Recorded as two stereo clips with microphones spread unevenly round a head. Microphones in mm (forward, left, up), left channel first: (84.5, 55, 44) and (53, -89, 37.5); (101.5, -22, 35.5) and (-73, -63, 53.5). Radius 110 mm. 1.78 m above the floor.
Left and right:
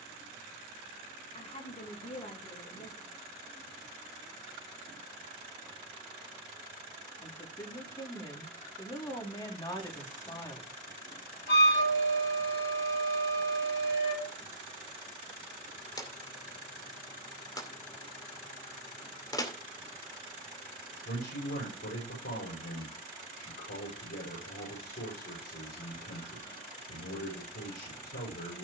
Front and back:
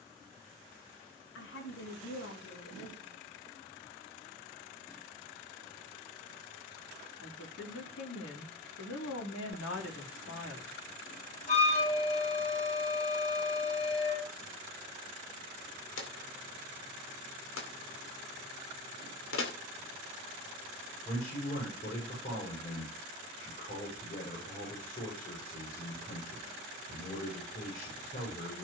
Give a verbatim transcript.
I hadn't any real idea what it meant. And in her opinion, the little old man nodded and smiled. When she learned what had befallen him, she called together all the sorceresses in the country in order that they should tell her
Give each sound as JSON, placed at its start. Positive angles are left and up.
{"t": 1.4, "sound": "a woman speaking", "azimuth_deg": 35, "distance_m": 3.5}
{"t": 7.2, "sound": "a woman speaking", "azimuth_deg": 15, "distance_m": 3.5}
{"t": 11.5, "sound": "a flute", "azimuth_deg": 75, "distance_m": 6.0}
{"t": 16.0, "sound": "a drawer", "azimuth_deg": 20, "distance_m": 2.5}
{"t": 21.1, "sound": "a man speaking", "azimuth_deg": 70, "distance_m": 6.0}